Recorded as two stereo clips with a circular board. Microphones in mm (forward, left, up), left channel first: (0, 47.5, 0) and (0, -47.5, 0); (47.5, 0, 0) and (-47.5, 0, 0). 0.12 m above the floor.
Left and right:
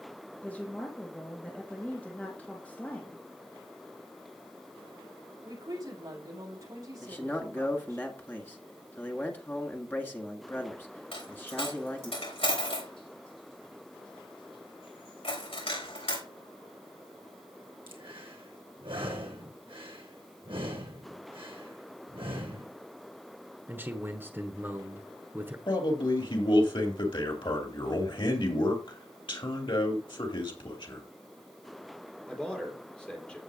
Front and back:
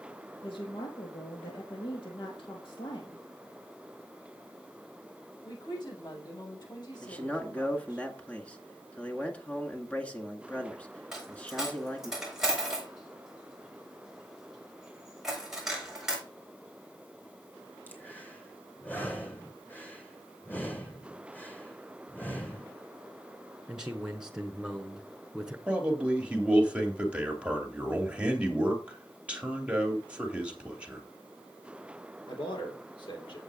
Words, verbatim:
was remarkable that Eponine did not talk slang. We quitted London on the twenty-sixth. They should not go from that place till they went home embracing like brothers and shouting like men. And she winced and moaned with her. Probably he will think that they are part of your own handiwork, turned out for his pleasure. My daughter, said Jim.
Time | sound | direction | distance
0.4 | a woman speaking | 15° left | 3 m
5.4 | a woman speaking | 40° right | 7.5 m
7.0 | a man speaking | 60° left | 1.7 m
11.1 | a dropped coin | 95° left | 7 m
17.9 | breathing | 70° right | 2.5 m
23.7 | a man speaking | 110° right | 1.1 m
25.7 | a man speaking | 105° left | 3 m
32.3 | a man speaking | 10° left | 3 m